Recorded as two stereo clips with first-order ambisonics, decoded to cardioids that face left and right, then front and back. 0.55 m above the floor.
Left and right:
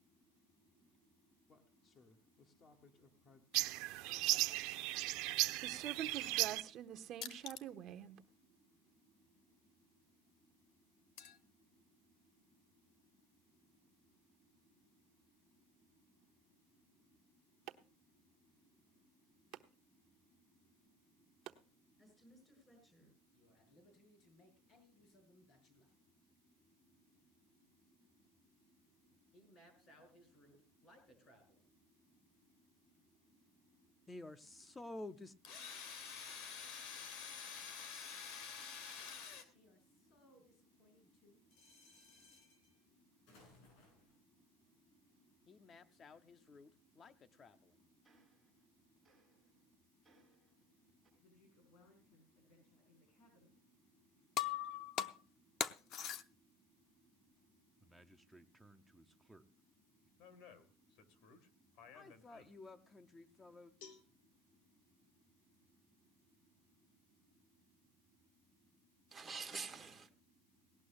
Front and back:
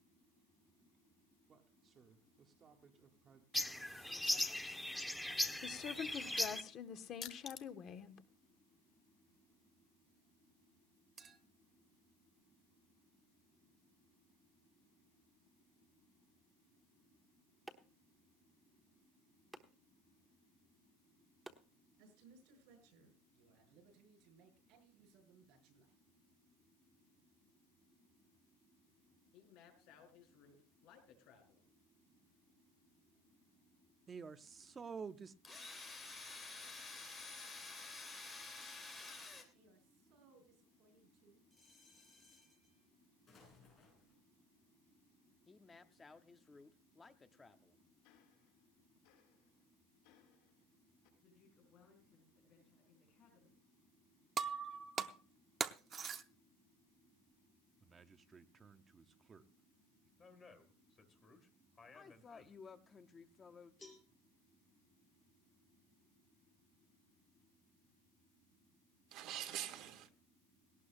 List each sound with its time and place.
1.5 s a man speaking: 135° left, 1.2 m
3.5 s a bird: 85° right, 0.6 m
5.6 s a woman speaking: 45° right, 1.0 m
7.2 s crushing: 60° left, 1.0 m
11.2 s a clink: 115° left, 1.2 m
17.7 s chopping: 100° right, 1.0 m
22.0 s a woman speaking: 170° left, 8 m
23.3 s a man speaking: 140° left, 7 m
29.3 s a man speaking: 30° left, 5.5 m
34.1 s a woman speaking: 150° left, 0.6 m
35.4 s a drill: 75° left, 2.5 m
39.5 s a woman speaking: 135° left, 7 m
41.5 s a bell: 75° left, 6 m
43.3 s an explosion: 65° left, 8 m
45.5 s a man speaking: 60° left, 0.7 m
48.0 s ticking: 5° right, 6 m
51.2 s a woman speaking: 55° left, 5.5 m
54.4 s breaking glass: 125° left, 0.6 m
57.8 s a man speaking: 175° right, 0.7 m
60.2 s a man speaking: 70° left, 2 m
61.9 s a woman speaking: 35° left, 0.7 m
63.8 s a cowbell: 80° left, 2 m
69.1 s a sneeze: 165° right, 1.4 m